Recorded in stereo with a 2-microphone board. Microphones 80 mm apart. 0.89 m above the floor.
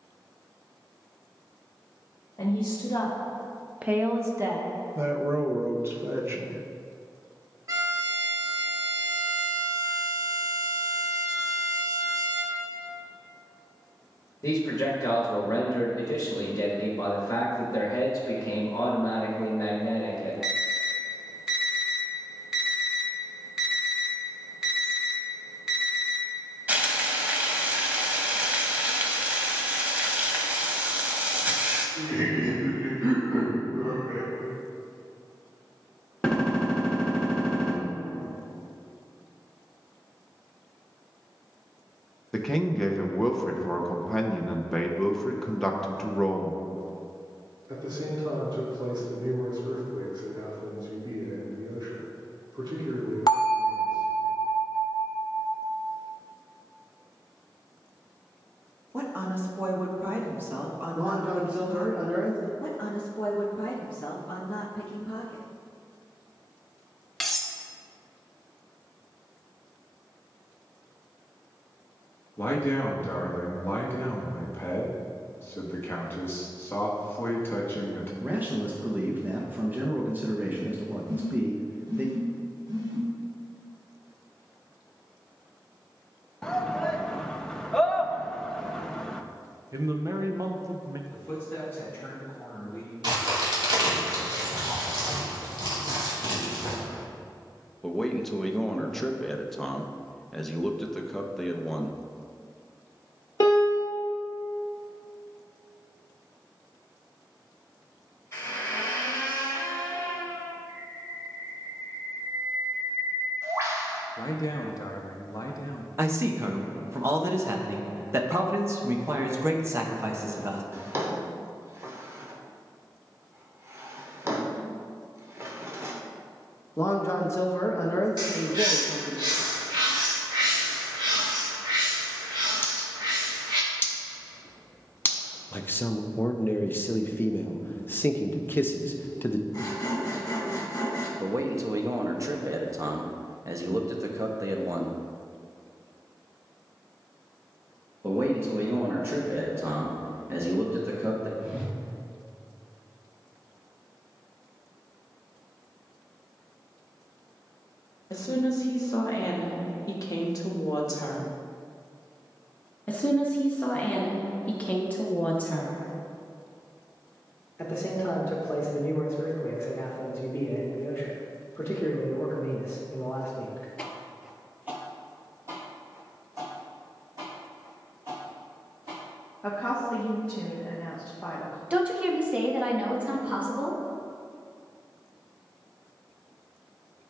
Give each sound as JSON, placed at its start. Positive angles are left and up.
{"t": 2.4, "sound": "a woman speaking", "side_deg": 60, "distance_m": 1.3}
{"t": 5.0, "sound": "a man speaking", "side_deg": -30, "distance_m": 0.7}
{"t": 7.7, "sound": "a violin", "side_deg": -50, "distance_m": 0.7}
{"t": 14.4, "sound": "a man speaking", "side_deg": 40, "distance_m": 1.0}
{"t": 20.4, "sound": "an alarm", "side_deg": -5, "distance_m": 2.0}
{"t": 26.7, "sound": "frying", "side_deg": -20, "distance_m": 0.9}
{"t": 31.9, "sound": "laughter", "side_deg": -45, "distance_m": 1.3}
{"t": 36.2, "sound": "a gunshot", "side_deg": 10, "distance_m": 1.2}
{"t": 42.3, "sound": "a man speaking", "side_deg": 5, "distance_m": 0.6}
{"t": 47.7, "sound": "a man speaking", "side_deg": -65, "distance_m": 2.5}
{"t": 53.3, "sound": "a bell", "side_deg": 60, "distance_m": 0.9}
{"t": 58.9, "sound": "a woman speaking", "side_deg": -25, "distance_m": 1.2}
{"t": 61.0, "sound": "a man speaking", "side_deg": -15, "distance_m": 1.3}
{"t": 62.6, "sound": "a woman speaking", "side_deg": 20, "distance_m": 1.2}
{"t": 67.2, "sound": "cutlery clinking", "side_deg": 5, "distance_m": 0.6}
{"t": 72.4, "sound": "a man speaking", "side_deg": 30, "distance_m": 0.9}
{"t": 78.2, "sound": "a man speaking", "side_deg": -20, "distance_m": 0.7}
{"t": 81.1, "sound": "a phone buzzing", "side_deg": -60, "distance_m": 1.6}
{"t": 86.4, "sound": "a shout", "side_deg": 10, "distance_m": 0.5}
{"t": 89.7, "sound": "a man speaking", "side_deg": -40, "distance_m": 0.5}
{"t": 91.1, "sound": "a man speaking", "side_deg": 30, "distance_m": 2.0}
{"t": 93.0, "sound": "a crack", "side_deg": -75, "distance_m": 1.8}
{"t": 97.8, "sound": "a man speaking", "side_deg": 5, "distance_m": 0.6}
{"t": 103.4, "sound": "a piano", "side_deg": 45, "distance_m": 1.6}
{"t": 108.3, "sound": "a squeak", "side_deg": 35, "distance_m": 2.0}
{"t": 110.7, "sound": "a bird", "side_deg": -40, "distance_m": 1.0}
{"t": 114.2, "sound": "a man speaking", "side_deg": 50, "distance_m": 0.6}
{"t": 116.0, "sound": "a man speaking", "side_deg": -35, "distance_m": 0.8}
{"t": 120.7, "sound": "a drawer", "side_deg": -35, "distance_m": 0.8}
{"t": 126.8, "sound": "a man speaking", "side_deg": 35, "distance_m": 0.8}
{"t": 128.2, "sound": "a bird", "side_deg": -60, "distance_m": 1.5}
{"t": 132.6, "sound": "a dropped coin", "side_deg": 25, "distance_m": 0.9}
{"t": 135.5, "sound": "a man speaking", "side_deg": 25, "distance_m": 0.5}
{"t": 139.5, "sound": "sawing", "side_deg": 50, "distance_m": 1.6}
{"t": 141.2, "sound": "a man speaking", "side_deg": -40, "distance_m": 0.7}
{"t": 148.0, "sound": "a man speaking", "side_deg": -30, "distance_m": 1.0}
{"t": 151.4, "sound": "a whoosh", "side_deg": -20, "distance_m": 1.6}
{"t": 158.1, "sound": "a woman speaking", "side_deg": 50, "distance_m": 1.2}
{"t": 162.9, "sound": "a woman speaking", "side_deg": 20, "distance_m": 0.8}
{"t": 167.6, "sound": "a man speaking", "side_deg": 25, "distance_m": 1.1}
{"t": 173.8, "sound": "footsteps", "side_deg": 15, "distance_m": 0.9}
{"t": 179.4, "sound": "a woman speaking", "side_deg": 15, "distance_m": 1.1}
{"t": 181.7, "sound": "a woman speaking", "side_deg": -15, "distance_m": 1.2}